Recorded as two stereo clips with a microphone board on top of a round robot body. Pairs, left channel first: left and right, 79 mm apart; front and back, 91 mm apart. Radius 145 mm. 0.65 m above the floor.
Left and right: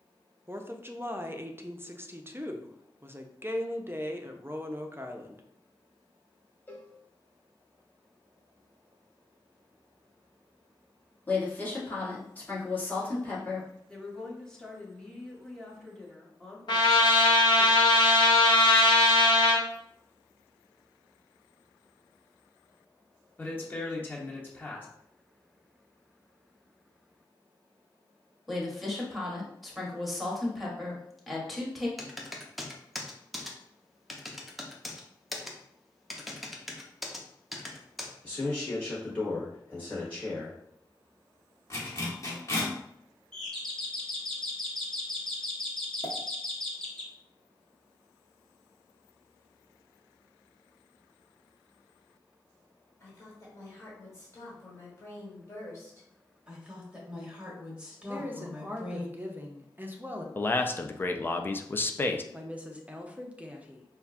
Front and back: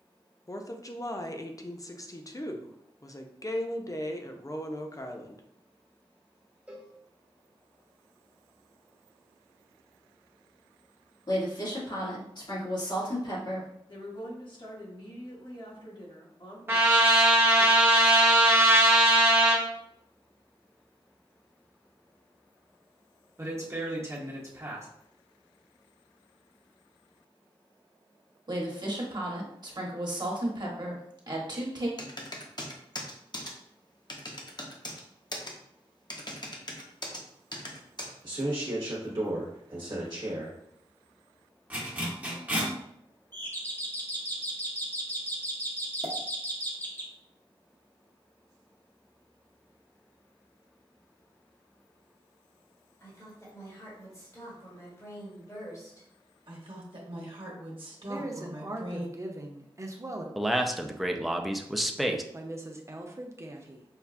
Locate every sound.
0.5 s a woman speaking: 40° right, 0.6 m
6.7 s a cowbell: 125° left, 1.0 m
11.3 s a woman speaking: 25° left, 1.8 m
13.9 s a woman speaking: 10° left, 1.4 m
16.7 s a trumpet: 115° left, 0.9 m
23.4 s a man speaking: 140° left, 1.4 m
28.5 s a woman speaking: straight behind, 1.3 m
32.0 s typing on a keyboard: straight ahead, 0.9 m
38.2 s a man speaking: 155° left, 1.3 m
41.7 s a zipper: 115° left, 1.4 m
43.3 s a doorbell: 20° left, 1.3 m
46.0 s a pop: 140° left, 1.0 m
53.0 s a woman speaking: 45° left, 2 m
56.5 s a woman speaking: 165° right, 1.1 m
58.1 s a man speaking: 140° right, 0.7 m
60.4 s a man speaking: 90° left, 0.6 m
62.3 s a woman speaking: 150° right, 0.6 m